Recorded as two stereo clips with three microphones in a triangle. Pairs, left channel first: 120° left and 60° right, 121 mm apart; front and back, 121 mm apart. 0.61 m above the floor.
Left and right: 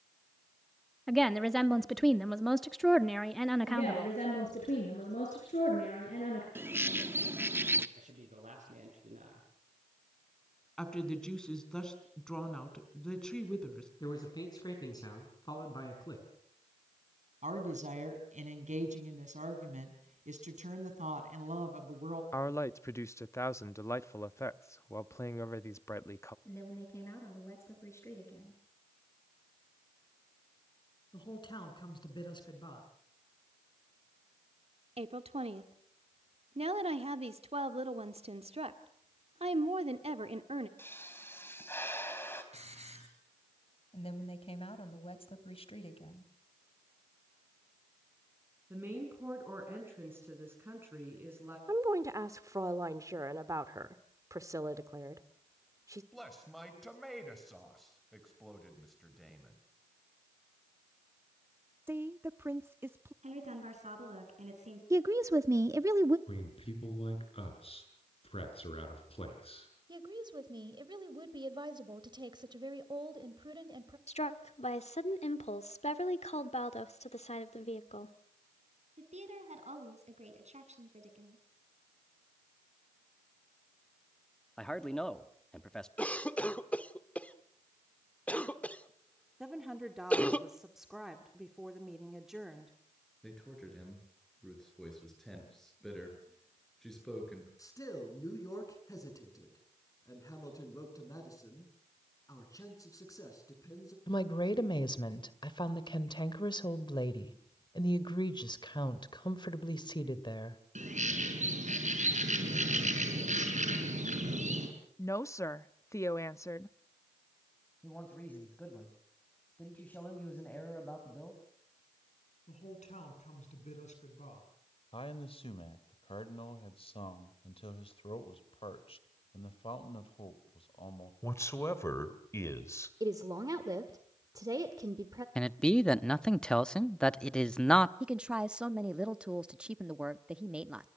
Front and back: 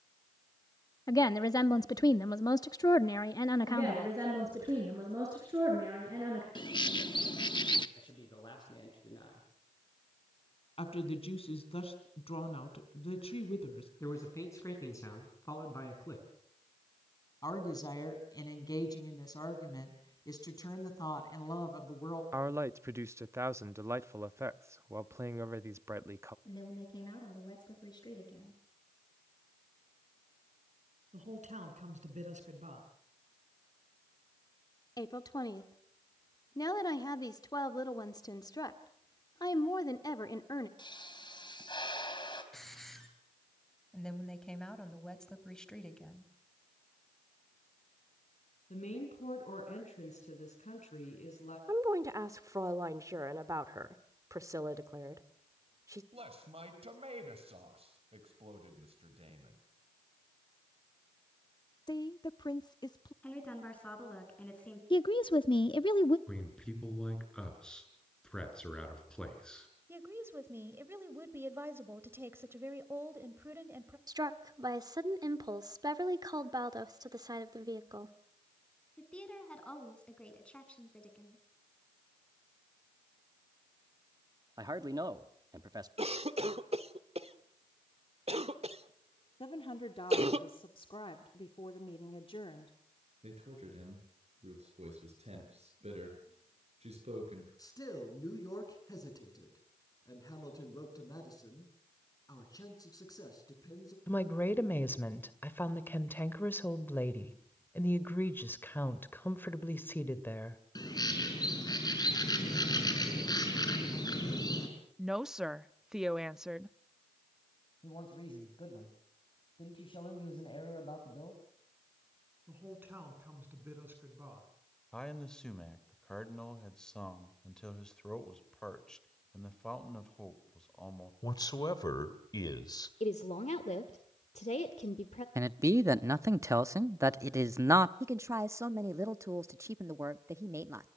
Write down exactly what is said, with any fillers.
Again, the resemblance between them was most extraordinary and unaccountable. Again, the resemblance between them was most extraordinary and unaccountable. I should be the last man to deny. After the juice is thus drawn out, the tree withers. There was a faint scraping sound, followed by a click. Our desire in engaging in this argument is to turn the thought and love of the world. Our lights produced a thousand delightful effects while playing over these brightly colored. And then when they came out on the wet, slippery street again, the whole town comes to bid us goodbye. April twentieth. Now that I have these twelve little ones to instruct, I am more than ever in earnest. And then when they came out on the wet, slippery street again. The main port or entrance to this country is left. I'm going to ask Fräulein Schuren about her, Priscilla declared. She Bless my tomato sauce, exploded Mister Damon. See, the prince is... Henry Dunbar saw the look, and it seemed... He agrees with me. It really would... Between people like us, threats are out of place. He agrees with me. It really would be advisable to take such a very old, imprudent, and... Struck by a sudden impulse, Beverly called Baldos to the side of the vehicle. The theater had always a great attraction for Dickens. I hardly know, and Professor... Seven hundred dollars was subscribed before the meeting adjourned. They tortured him. Ruth's voice was tense, bitter. She spoke and... Still, New York hesitated, and Hamilton wrote to Madison, our chance of success depends... To my great amazement, I found the cantankerous old lady and the egregious Count comfortably seated there. No, sir, Theo answered. He wants reasons, good one. Didn't you show him he was in error about the bill? The whole town comes to bid us goodbye. High in the sumac, the cardinal had sung until his throat was parched, and the fountain of hope was almost... Whatsoever is. It is long outlived. Today it can be... Pre can it be that nothing tells him that it is not... He can try so many little tools to cheapen the work that he may not.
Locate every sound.
1.1 s a woman speaking: 30° left, 0.8 m
3.7 s a woman speaking: 115° left, 10 m
6.5 s a bird: straight ahead, 1.4 m
8.0 s a man speaking: 55° right, 7.5 m
10.8 s a woman speaking: 35° left, 4.5 m
14.0 s a man speaking: 65° left, 6 m
17.4 s a woman speaking: 60° right, 5.5 m
22.3 s a man speaking: 150° left, 0.6 m
26.4 s a woman speaking: 55° left, 10 m
31.1 s a man speaking: 170° left, 6.5 m
35.0 s a woman speaking: 50° right, 1.7 m
40.8 s a pop: 50° left, 3.5 m
42.5 s a hiss: 90° right, 4 m
43.9 s a woman speaking: 85° left, 3.5 m
48.7 s a woman speaking: 10° left, 6.5 m
51.7 s a woman speaking: 120° right, 1.5 m
56.1 s a man speaking: 150° right, 4 m
61.9 s a woman speaking: 5° right, 0.8 m
63.2 s a woman speaking: 80° right, 8 m
64.9 s a woman speaking: 10° right, 0.8 m
66.3 s a man speaking: 80° left, 7.5 m
69.9 s a woman speaking: 110° right, 2.5 m
74.1 s a woman speaking: 125° left, 1.6 m
79.0 s a woman speaking: 80° right, 5 m
84.6 s a man speaking: 160° right, 1.1 m
86.0 s a cough: 160° right, 1.4 m
89.4 s a woman speaking: 25° left, 1.9 m
93.2 s a man speaking: 155° right, 9 m
97.6 s a man speaking: 60° left, 8.5 m
104.1 s a woman speaking: 70° left, 2 m
110.8 s a bird: 55° right, 5 m
115.0 s a woman speaking: 100° left, 0.6 m
117.8 s a man speaking: 40° left, 4.5 m
122.5 s a man speaking: 105° left, 8 m
124.9 s a man speaking: 85° left, 2.5 m
131.2 s a man speaking: 55° left, 2 m
133.0 s a woman speaking: 5° right, 1.5 m
135.3 s a man speaking: 165° right, 0.7 m
138.0 s a woman speaking: 135° right, 0.8 m